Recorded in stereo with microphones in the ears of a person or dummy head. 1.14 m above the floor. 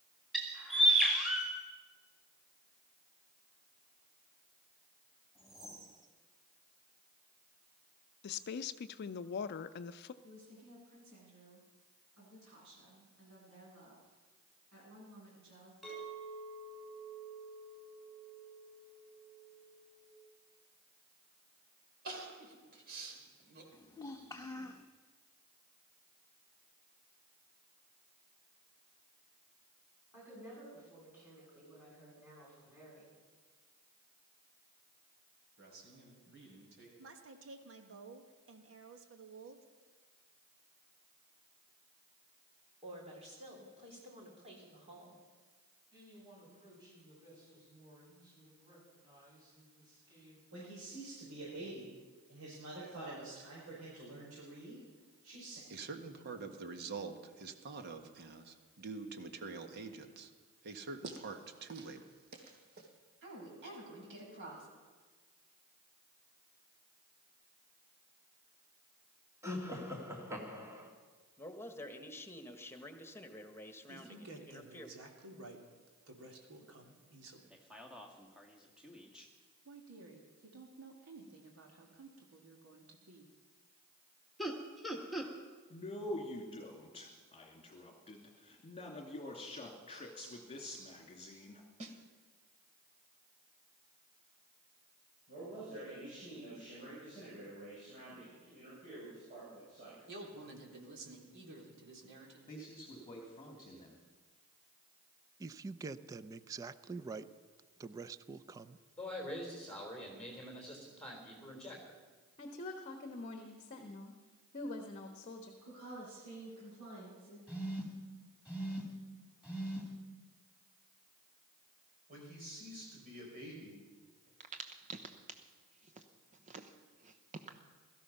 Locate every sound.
0.3 s a bird: centre (ahead or behind), 2.5 m
5.3 s a whoosh: centre (ahead or behind), 2.5 m
8.2 s a woman speaking: 65° left (ahead or behind), 0.5 m
10.2 s a woman speaking: 70° right (ahead or behind), 9 m
15.8 s a clink: 5° right (ahead or behind), 6 m
22.1 s crying: 50° right (ahead or behind), 3.5 m
23.7 s a child speaking: 15° left (ahead or behind), 0.7 m
30.1 s a woman speaking: 15° right (ahead or behind), 10 m
35.6 s a man speaking: 70° right (ahead or behind), 6 m
37.0 s a woman speaking: 75° right (ahead or behind), 1.6 m
42.8 s a woman speaking: 35° right (ahead or behind), 3.5 m
45.9 s a man speaking: 25° right (ahead or behind), 9 m
50.5 s a man speaking: 85° right, 5 m
55.7 s a man speaking: 55° right (ahead or behind), 1.5 m
61.0 s footsteps: 55° right (ahead or behind), 2 m; by 62.9 s 45° right (ahead or behind), 3.5 m
63.2 s a woman speaking: 70° right (ahead or behind), 6.5 m
69.4 s laughter: 15° right (ahead or behind), 2.5 m
71.4 s a man speaking: 15° left (ahead or behind), 1.5 m
73.9 s a man speaking: 85° right, 2.5 m
77.5 s a man speaking: 5° right (ahead or behind), 2 m
79.7 s a woman speaking: 85° right, 1.8 m
84.4 s laughter: centre (ahead or behind), 1.5 m
85.7 s a man speaking: 25° left (ahead or behind), 2.5 m
91.8 s a snare drum: 35° right (ahead or behind), 1.7 m
95.3 s a man speaking: 40° right (ahead or behind), 6.5 m
100.1 s a man speaking: 65° right (ahead or behind), 3.5 m
102.5 s a man speaking: 15° left (ahead or behind), 2.5 m
105.4 s a man speaking: 20° right (ahead or behind), 0.6 m
109.0 s a man speaking: 5° left (ahead or behind), 3.5 m
112.4 s a woman speaking: 35° left (ahead or behind), 1.2 m
115.6 s a woman speaking: 80° right, 7.5 m
117.5 s a phone buzzing: 5° right (ahead or behind), 4 m
122.1 s a man speaking: 50° right (ahead or behind), 5.5 m
124.4 s a crack: 40° right (ahead or behind), 0.8 m